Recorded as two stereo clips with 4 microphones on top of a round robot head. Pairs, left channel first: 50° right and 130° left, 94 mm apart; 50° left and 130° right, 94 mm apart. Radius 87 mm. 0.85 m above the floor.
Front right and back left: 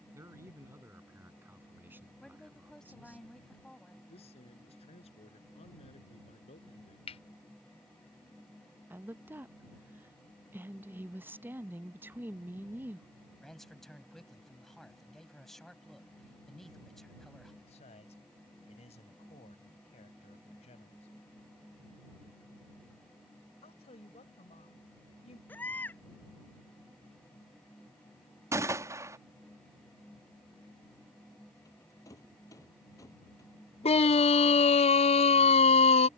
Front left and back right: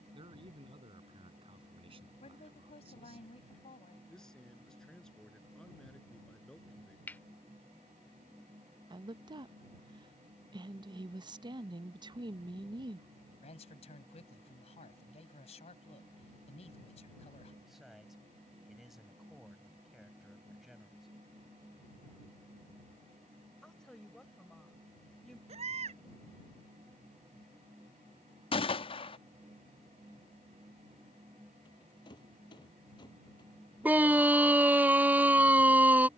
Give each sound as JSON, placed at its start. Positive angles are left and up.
{"t": 0.1, "sound": "a man speaking", "azimuth_deg": -165}
{"t": 2.2, "sound": "a woman speaking", "azimuth_deg": 35}
{"t": 4.1, "sound": "a man speaking", "azimuth_deg": -35}
{"t": 7.1, "sound": "cutlery clinking", "azimuth_deg": -25}
{"t": 8.9, "sound": "a woman speaking", "azimuth_deg": -165}
{"t": 13.4, "sound": "a man speaking", "azimuth_deg": 35}
{"t": 17.6, "sound": "a man speaking", "azimuth_deg": -40}
{"t": 23.6, "sound": "a woman speaking", "azimuth_deg": -35}
{"t": 25.5, "sound": "a baby crying", "azimuth_deg": -125}
{"t": 28.5, "sound": "a gunshot", "azimuth_deg": 70}
{"t": 31.6, "sound": "a rattle", "azimuth_deg": 5}
{"t": 33.8, "sound": "a scream", "azimuth_deg": -55}